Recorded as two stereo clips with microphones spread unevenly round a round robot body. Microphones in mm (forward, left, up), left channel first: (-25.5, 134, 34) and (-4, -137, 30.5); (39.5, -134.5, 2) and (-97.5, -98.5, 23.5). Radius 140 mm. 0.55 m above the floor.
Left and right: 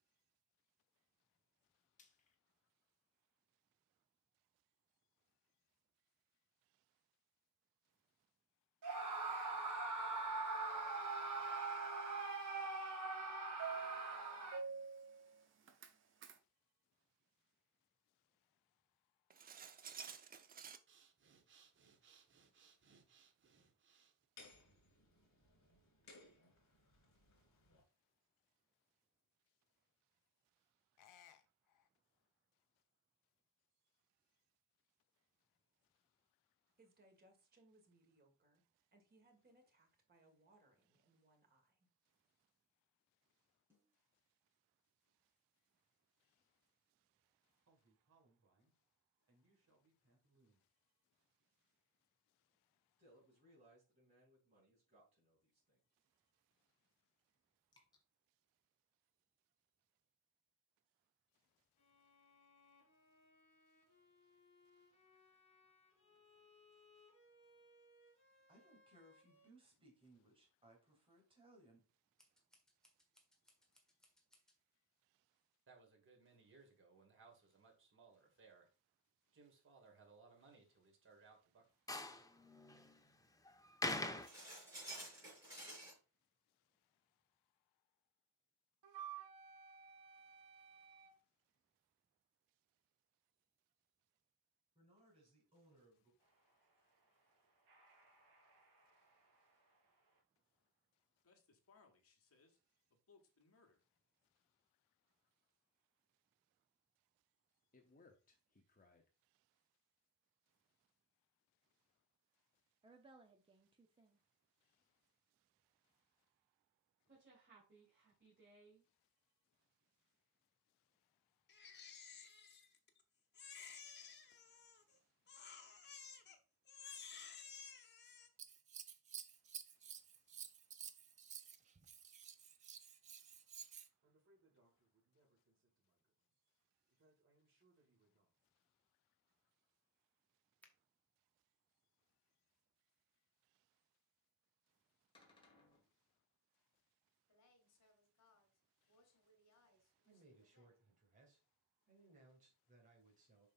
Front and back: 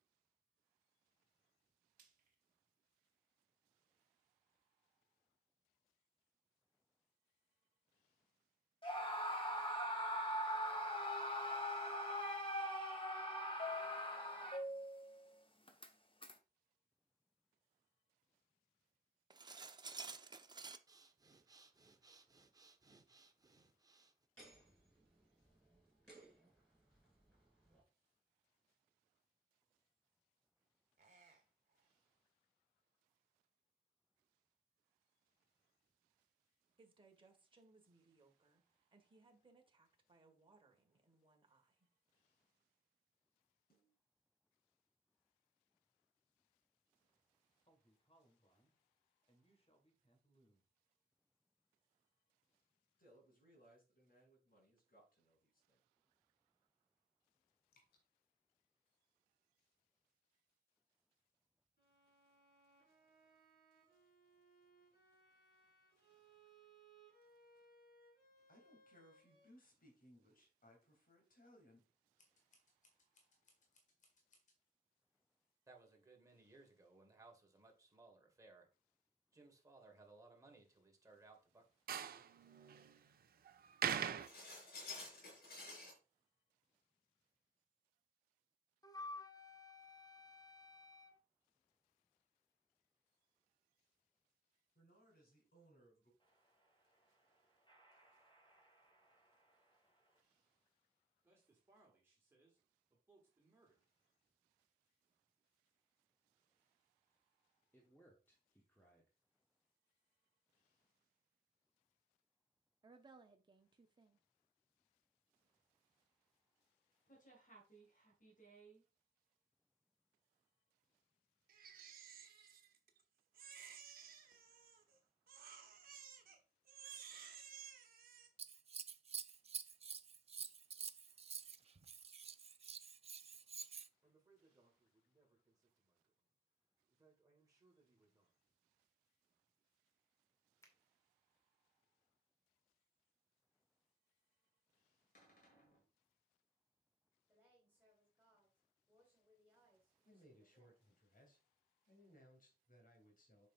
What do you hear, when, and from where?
2.0 s frying: 150° left, 1.2 m
8.8 s a scream: 65° right, 4.5 m
13.6 s a chime: 50° right, 1.1 m
19.3 s dishes clattering: 135° right, 0.8 m
20.9 s breathing: 125° right, 1.2 m
24.4 s hammering: 70° left, 3.5 m
31.0 s a squeak: 100° left, 0.8 m
36.8 s a woman speaking: 140° right, 2.0 m
43.7 s a snare drum: 5° right, 4 m
47.7 s a man speaking: 50° right, 3 m
53.0 s a man speaking: 20° right, 3.5 m
57.7 s dripping: 20° left, 1.6 m
61.8 s a violin: 25° left, 2.5 m
68.5 s a woman speaking: 15° right, 3 m
72.2 s scissors: 5° left, 1.6 m
75.7 s a man speaking: 125° right, 2.5 m
81.9 s a door slam: 175° left, 0.7 m
84.2 s dishes clattering: 5° right, 5 m
88.8 s a flute: 85° right, 0.9 m
94.8 s a man speaking: 10° right, 4.5 m
96.2 s an explosion: 75° right, 2.5 m
101.2 s a man speaking: 80° left, 1.6 m
107.7 s a man speaking: 50° left, 0.8 m
112.8 s a woman speaking: 145° right, 0.8 m
117.1 s a woman speaking: 30° right, 3 m
121.5 s a baby crying: 140° left, 1.1 m
128.4 s scissors: 150° right, 0.6 m
134.0 s a man speaking: 125° right, 2 m
140.6 s a finger snap: 15° left, 1.1 m
145.2 s a cupboard door: 20° left, 1.7 m
147.3 s a woman speaking: 80° left, 2 m
150.1 s a man speaking: 25° right, 3 m